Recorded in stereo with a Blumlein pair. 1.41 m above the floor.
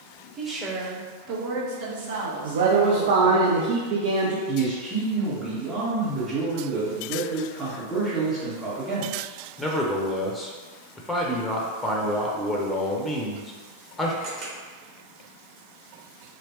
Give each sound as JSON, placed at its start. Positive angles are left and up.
{"t": 0.4, "sound": "a woman speaking", "azimuth_deg": 0, "distance_m": 1.0}
{"t": 2.4, "sound": "a man speaking", "azimuth_deg": -55, "distance_m": 0.5}
{"t": 4.5, "sound": "a man speaking", "azimuth_deg": -15, "distance_m": 1.7}
{"t": 9.6, "sound": "a man speaking", "azimuth_deg": 10, "distance_m": 0.6}
{"t": 14.2, "sound": "a camera shutter", "azimuth_deg": -35, "distance_m": 1.4}